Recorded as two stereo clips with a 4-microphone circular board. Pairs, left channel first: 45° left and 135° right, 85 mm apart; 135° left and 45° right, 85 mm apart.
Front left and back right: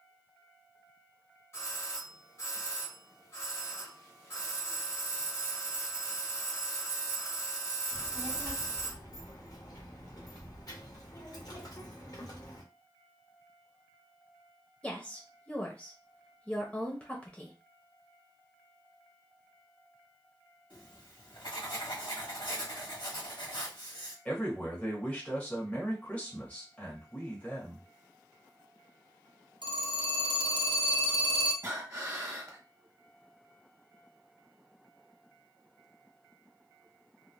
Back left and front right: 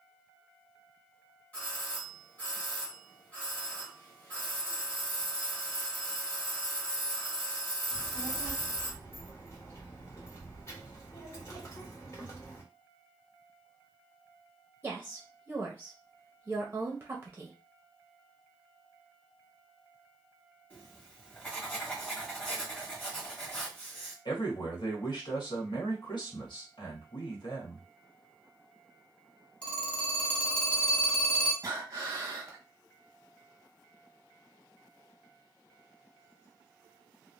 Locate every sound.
1.5 s a doorbell: 75° left, 1.4 m
7.9 s a child speaking: 80° left, 1.4 m
14.8 s a woman speaking: 20° right, 0.7 m
20.7 s writing: 70° left, 1.6 m
24.2 s a man speaking: 115° left, 1.4 m
29.6 s a phone ringing: 150° right, 0.7 m
31.6 s breathing: 85° right, 1.0 m